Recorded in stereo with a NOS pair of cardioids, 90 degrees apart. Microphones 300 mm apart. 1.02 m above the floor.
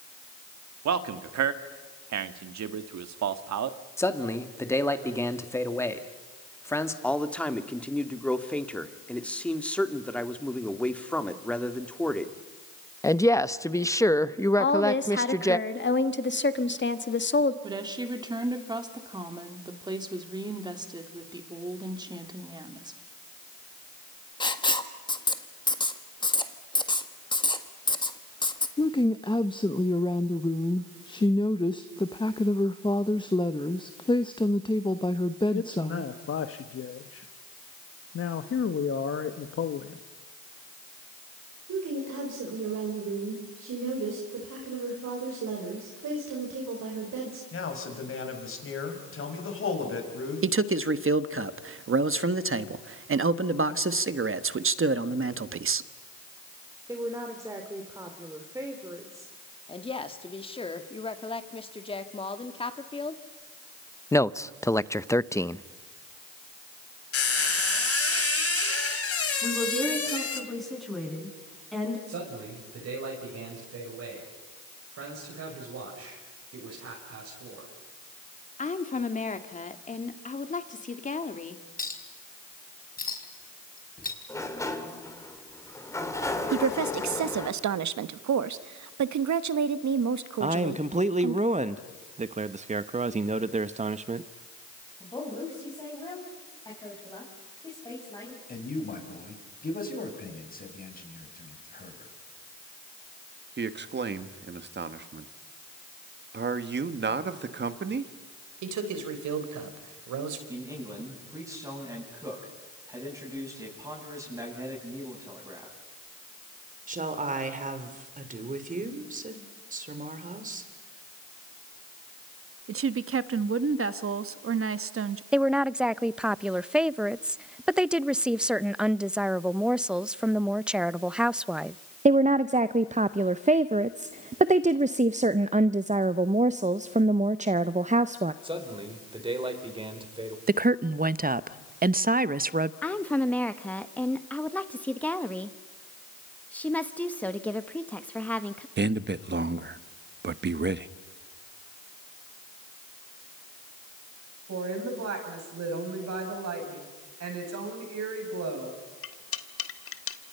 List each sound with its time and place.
0.8 s a man speaking: 65° right, 1.6 m
4.0 s a man speaking: 10° left, 2 m
7.0 s a man speaking: 5° left, 2 m
13.0 s a woman speaking: 10° left, 0.9 m
14.6 s a woman speaking: 40° left, 1.6 m
17.6 s a woman speaking: 15° right, 3.5 m
24.4 s writing: 15° left, 1.7 m
28.8 s a woman speaking: 15° left, 0.8 m
35.5 s a man speaking: 50° left, 1.3 m
41.7 s a woman speaking: 60° right, 5 m
47.5 s a man speaking: 45° left, 6.5 m
50.4 s a man speaking: 45° right, 1.2 m
56.9 s a woman speaking: 10° right, 3.5 m
59.7 s a woman speaking: 20° left, 2 m
64.1 s a man speaking: 10° left, 0.6 m
67.1 s a squeak: 50° left, 1.9 m
69.4 s a woman speaking: straight ahead, 10 m
72.1 s a man speaking: 55° right, 6.5 m
78.6 s a woman speaking: 25° left, 2.5 m
81.8 s a clink: 30° left, 5 m
84.3 s a sliding door: 10° left, 3 m
86.5 s a woman speaking: 65° right, 1.1 m
90.4 s a man speaking: 25° right, 0.8 m
95.0 s a woman speaking: 15° left, 7 m
98.5 s a man speaking: 30° left, 6.5 m
103.6 s a man speaking: 35° right, 1.9 m
108.6 s a man speaking: 70° right, 4 m
110.5 s a man speaking: 10° right, 9.5 m
116.9 s a woman speaking: 25° right, 3.5 m
122.7 s a woman speaking: 45° right, 1.3 m
125.3 s a woman speaking: 5° right, 0.5 m
132.1 s a woman speaking: 25° right, 0.5 m
138.4 s a man speaking: 15° right, 5 m
140.5 s a woman speaking: 30° right, 0.7 m
142.8 s a woman speaking: 5° left, 1.2 m
148.8 s a man speaking: 35° right, 0.9 m
154.5 s a woman speaking: 55° right, 7.5 m
159.0 s cutlery clinking: 45° left, 1.5 m